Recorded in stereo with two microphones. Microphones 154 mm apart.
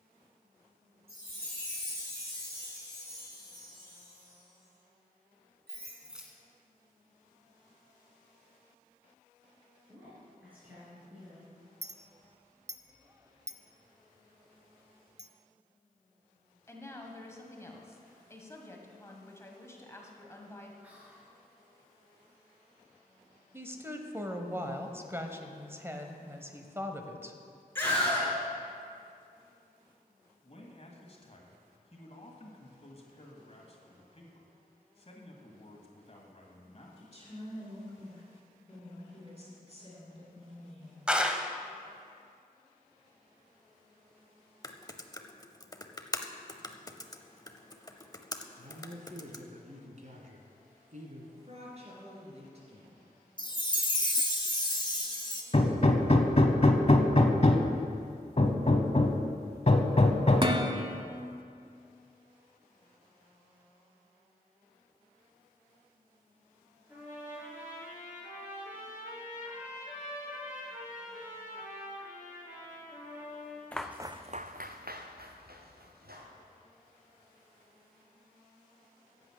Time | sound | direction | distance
1.1 | a chime | 80° right | 5 m
6.0 | keys jangling | 5° right (ahead or behind) | 2 m
9.9 | a woman speaking | 10° right (ahead or behind) | 4.5 m
11.8 | a clink | 20° right (ahead or behind) | 0.5 m
16.7 | a woman speaking | 20° left (ahead or behind) | 1.8 m
20.8 | whispering | 10° right (ahead or behind) | 5 m
23.5 | a woman speaking | 15° right (ahead or behind) | 1.0 m
27.8 | a scream | 15° left (ahead or behind) | 4.5 m
30.4 | a man speaking | 40° left (ahead or behind) | 1.8 m
37.0 | a woman speaking | 25° left (ahead or behind) | 3.5 m
41.1 | a clap | 5° right (ahead or behind) | 0.9 m
44.6 | typing on a keyboard | 25° left (ahead or behind) | 0.7 m
48.6 | a man speaking | 55° right (ahead or behind) | 2 m
51.3 | a woman speaking | 45° right (ahead or behind) | 4 m
53.4 | a chime | 30° left (ahead or behind) | 1.3 m
55.5 | hammering | 45° left (ahead or behind) | 0.9 m
60.4 | dishes clattering | 35° right (ahead or behind) | 0.9 m
66.9 | a trumpet | 15° right (ahead or behind) | 4 m
73.7 | footsteps | 10° left (ahead or behind) | 0.8 m